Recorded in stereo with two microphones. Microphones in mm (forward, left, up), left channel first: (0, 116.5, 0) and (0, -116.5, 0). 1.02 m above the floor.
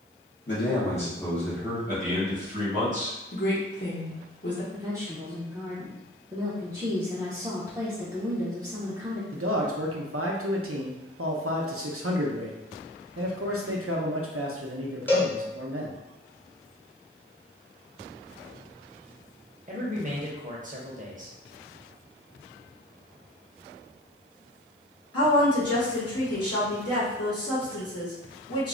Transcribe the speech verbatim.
The dam, I suppose, it hurt. At the end of three months? The great thing was that the vegetables in the garden, the milk and cheese that I saw placed at the windows of some of the cottages. The dogs working five to a team, all five to six hundred rate. And of course they travel much faster than either ponies or men. Edward remained in court several days. How unto just and treaty shall be deaf those substances which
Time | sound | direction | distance
0.5 | a man speaking | 50° left (ahead or behind) | 0.8 m
1.9 | a man speaking | 35° right (ahead or behind) | 1.3 m
3.3 | a woman speaking | 50° left (ahead or behind) | 0.9 m
4.7 | a woman speaking | 15° right (ahead or behind) | 0.7 m
9.3 | a man speaking | 70° right (ahead or behind) | 0.6 m
15.1 | a cowbell | 10° left (ahead or behind) | 0.8 m
19.7 | a man speaking | 35° right (ahead or behind) | 0.7 m
25.1 | a woman speaking | 75° left (ahead or behind) | 0.8 m